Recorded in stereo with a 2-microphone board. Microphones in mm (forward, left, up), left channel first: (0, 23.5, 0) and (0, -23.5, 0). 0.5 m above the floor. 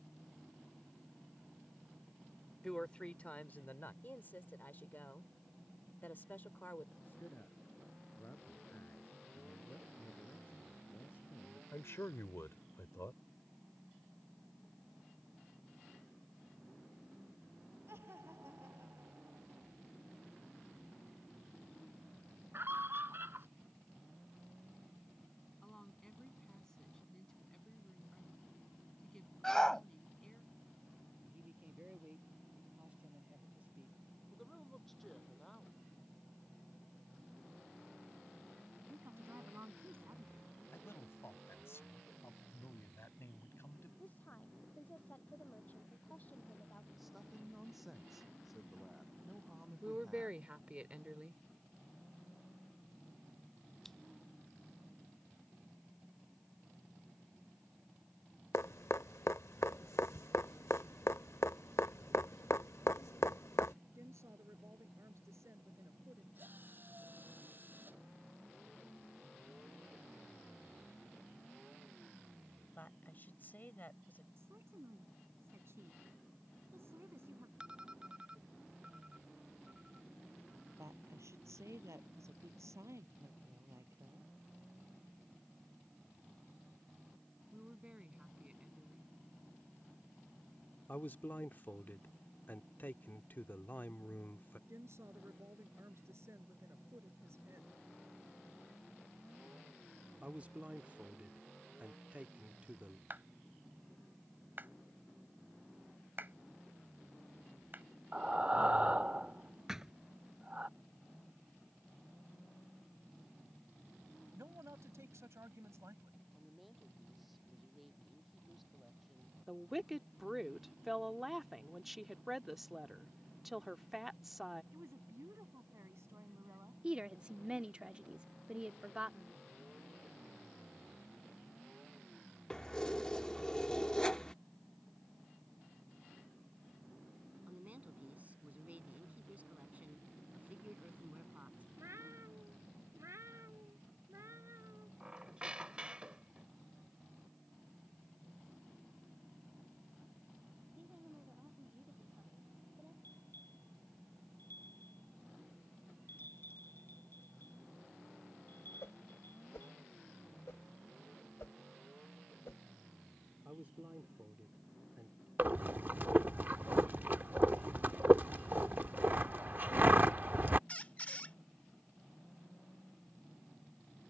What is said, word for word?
Two or three times in the night. He insisted I should go. That a special car would... Stood up, rubbed his eyes, and looked in the direction of West King. I'm sure you would, I thought. Along every passage and into every room to give warning air. He became very weak, posturing and having to speak. Well, the room looks cheerful now. You have to drive a long piece, haven't you? I little thought, Benson, how familiar that name would come to. This time, Cynthia sent for the merchant and questioned him about the stuffing nonsense, said the lad. No harm if we were very happy at Enderley. Jim saw the revolving arms descend within a foot of him. But I should say that was a... Certainly, said she. The service you have... But I should say that was a good sign from a girl like her. We were very happy at Enderley. I was blindfolded and taken to the lime room for... Jim saw the revolving arms descend within a foot of his head. I was blindfolded and taken to the... No one ought to take such arguments lightly. On the mantelpiece was arrayed the innkeeper's collection. The wicked brute fell a-laughing when she had read this letter, till her fat side... It was a beautiful fairy story, Marilla. Peter had seen many tragedies, but he had forgotten them. On the mantelpiece was arrayed the innkeeper's collection of figured earthenware pots. Meow, meow, meow. These animals are awfully beautifully colored, but I... I was blindfolded and...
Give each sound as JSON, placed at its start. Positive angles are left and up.
{"t": 2.6, "sound": "a man speaking", "side_deg": 15}
{"t": 4.0, "sound": "a woman speaking", "side_deg": 40}
{"t": 7.0, "sound": "a man speaking", "side_deg": 40}
{"t": 11.7, "sound": "a man speaking", "side_deg": 60}
{"t": 17.9, "sound": "laughter", "side_deg": -55}
{"t": 22.5, "sound": "a scream", "side_deg": -50}
{"t": 25.6, "sound": "a woman speaking", "side_deg": 15}
{"t": 29.4, "sound": "a shout", "side_deg": 10}
{"t": 31.2, "sound": "a man speaking", "side_deg": -30}
{"t": 34.3, "sound": "a man speaking", "side_deg": 5}
{"t": 38.9, "sound": "a woman speaking", "side_deg": -50}
{"t": 40.7, "sound": "a man speaking", "side_deg": 55}
{"t": 44.0, "sound": "a woman speaking", "side_deg": 35}
{"t": 47.0, "sound": "a man speaking", "side_deg": -5}
{"t": 49.8, "sound": "a woman speaking", "side_deg": -25}
{"t": 53.8, "sound": "scissors", "side_deg": 5}
{"t": 58.5, "sound": "dripping", "side_deg": 75}
{"t": 64.0, "sound": "a woman speaking", "side_deg": -70}
{"t": 66.3, "sound": "a drill", "side_deg": -45}
{"t": 72.8, "sound": "a woman speaking", "side_deg": 40}
{"t": 74.4, "sound": "a woman speaking", "side_deg": -55}
{"t": 77.6, "sound": "an alarm", "side_deg": -20}
{"t": 80.8, "sound": "a woman speaking", "side_deg": -80}
{"t": 87.5, "sound": "a woman speaking", "side_deg": -20}
{"t": 90.9, "sound": "a man speaking", "side_deg": 40}
{"t": 94.7, "sound": "a woman speaking", "side_deg": -65}
{"t": 100.2, "sound": "a man speaking", "side_deg": -30}
{"t": 103.1, "sound": "a clap", "side_deg": -45}
{"t": 108.1, "sound": "breathing", "side_deg": -25}
{"t": 109.7, "sound": "a thud", "side_deg": -10}
{"t": 114.3, "sound": "a man speaking", "side_deg": -70}
{"t": 116.3, "sound": "a woman speaking", "side_deg": 0}
{"t": 119.5, "sound": "a woman speaking", "side_deg": -5}
{"t": 124.7, "sound": "a woman speaking", "side_deg": -65}
{"t": 126.8, "sound": "a woman speaking", "side_deg": -20}
{"t": 132.5, "sound": "keys jangling", "side_deg": 15}
{"t": 137.5, "sound": "a woman speaking", "side_deg": -30}
{"t": 141.7, "sound": "a cat meowing", "side_deg": -70}
{"t": 145.0, "sound": "a squeak", "side_deg": -20}
{"t": 150.8, "sound": "a woman speaking", "side_deg": -30}
{"t": 153.0, "sound": "a bell", "side_deg": 50}
{"t": 158.8, "sound": "a whoosh", "side_deg": 60}
{"t": 163.4, "sound": "a man speaking", "side_deg": -40}
{"t": 165.4, "sound": "breathing", "side_deg": -40}
{"t": 170.7, "sound": "a squeak", "side_deg": 30}